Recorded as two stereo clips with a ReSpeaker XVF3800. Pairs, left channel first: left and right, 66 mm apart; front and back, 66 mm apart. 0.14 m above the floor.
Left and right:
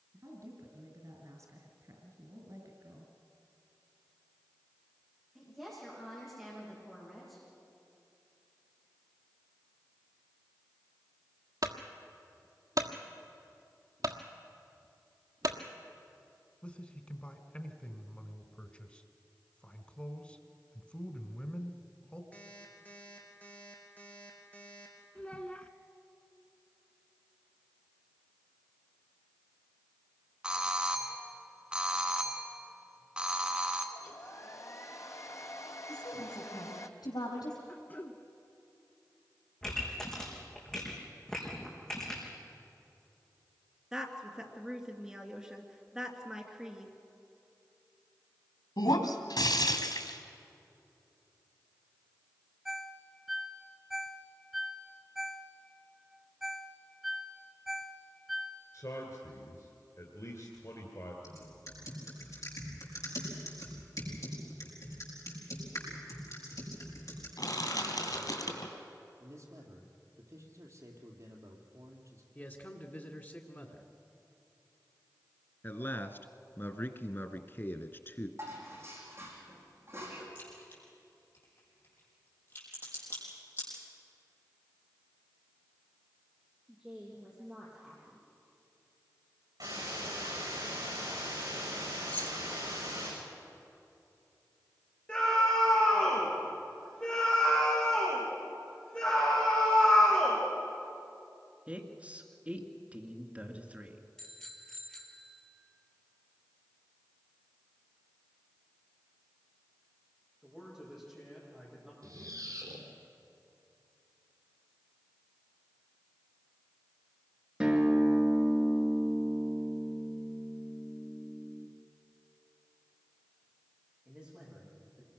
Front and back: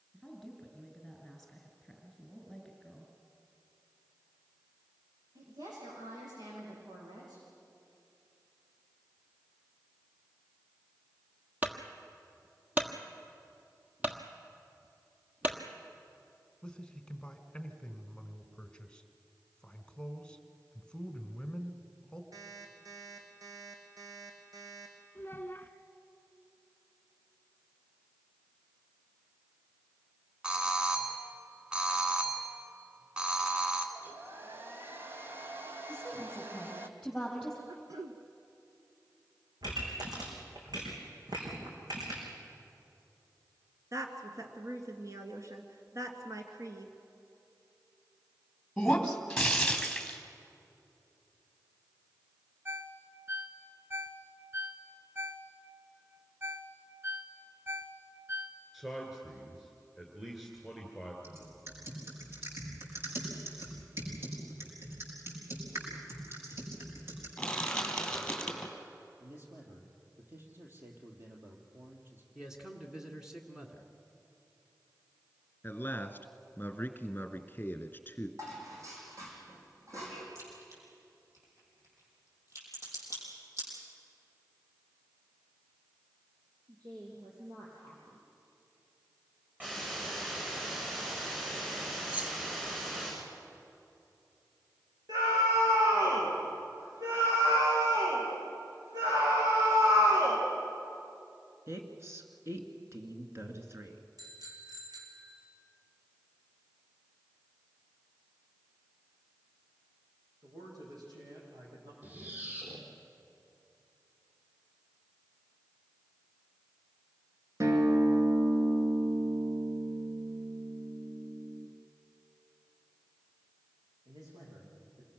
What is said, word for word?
If I do put you into that mask I have trimmed, you won't like it, girl. Yes, there are understandable cornrows. With it he can buy anything money will purchase. Fine clothes, and food and women, all... It's okay to bother just... That's what's at the root of me, Alyosha. That's my creed. Whoops! Side scenes, at least twenty-five minutes. In this letter, petitions are said to have been about orange and... He has come to visit her sick mother. At last, Mavriki Mavrikeyevich, too. Jade was not happy. No! No! No! It's eighteen thirty-three. The words of this chant I did not... In this letter, the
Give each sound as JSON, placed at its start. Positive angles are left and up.
{"t": 0.1, "sound": "a woman speaking", "azimuth_deg": -85, "distance_m": 2.5}
{"t": 5.3, "sound": "a woman speaking", "azimuth_deg": 175, "distance_m": 8.5}
{"t": 11.6, "sound": "a clunk", "azimuth_deg": -115, "distance_m": 1.4}
{"t": 16.6, "sound": "a man speaking", "azimuth_deg": 50, "distance_m": 1.3}
{"t": 22.3, "sound": "an alarm clock", "azimuth_deg": 160, "distance_m": 3.5}
{"t": 25.1, "sound": "a child speaking", "azimuth_deg": 30, "distance_m": 1.2}
{"t": 30.4, "sound": "a doorbell", "azimuth_deg": -135, "distance_m": 2.0}
{"t": 34.0, "sound": "a hair dryer", "azimuth_deg": 125, "distance_m": 1.1}
{"t": 35.9, "sound": "a woman speaking", "azimuth_deg": 90, "distance_m": 4.5}
{"t": 37.7, "sound": "throat clearing", "azimuth_deg": 150, "distance_m": 1.4}
{"t": 39.6, "sound": "a pop", "azimuth_deg": 170, "distance_m": 4.5}
{"t": 43.9, "sound": "a woman speaking", "azimuth_deg": -170, "distance_m": 2.5}
{"t": 48.8, "sound": "breaking glass", "azimuth_deg": 85, "distance_m": 3.0}
{"t": 52.6, "sound": "a ringtone", "azimuth_deg": -170, "distance_m": 0.8}
{"t": 58.7, "sound": "a man speaking", "azimuth_deg": 95, "distance_m": 2.5}
{"t": 61.2, "sound": "typing on a keyboard", "azimuth_deg": 130, "distance_m": 7.0}
{"t": 67.4, "sound": "crushing", "azimuth_deg": 80, "distance_m": 3.0}
{"t": 69.2, "sound": "a man speaking", "azimuth_deg": -125, "distance_m": 3.5}
{"t": 72.3, "sound": "a man speaking", "azimuth_deg": 105, "distance_m": 1.9}
{"t": 75.6, "sound": "a man speaking", "azimuth_deg": 50, "distance_m": 1.6}
{"t": 78.4, "sound": "dishes clattering", "azimuth_deg": -140, "distance_m": 5.0}
{"t": 80.3, "sound": "a crack", "azimuth_deg": 140, "distance_m": 5.5}
{"t": 86.7, "sound": "a woman speaking", "azimuth_deg": -165, "distance_m": 3.5}
{"t": 89.6, "sound": "a hiss", "azimuth_deg": -110, "distance_m": 9.0}
{"t": 92.1, "sound": "keys jangling", "azimuth_deg": 130, "distance_m": 0.8}
{"t": 95.1, "sound": "a scream", "azimuth_deg": 165, "distance_m": 9.0}
{"t": 101.7, "sound": "a woman speaking", "azimuth_deg": -150, "distance_m": 2.0}
{"t": 104.2, "sound": "a bicycle bell", "azimuth_deg": 170, "distance_m": 2.5}
{"t": 110.4, "sound": "a man speaking", "azimuth_deg": 180, "distance_m": 7.5}
{"t": 112.0, "sound": "a squeak", "azimuth_deg": -115, "distance_m": 3.5}
{"t": 117.6, "sound": "a guitar", "azimuth_deg": -160, "distance_m": 2.5}
{"t": 124.0, "sound": "a man speaking", "azimuth_deg": -165, "distance_m": 9.0}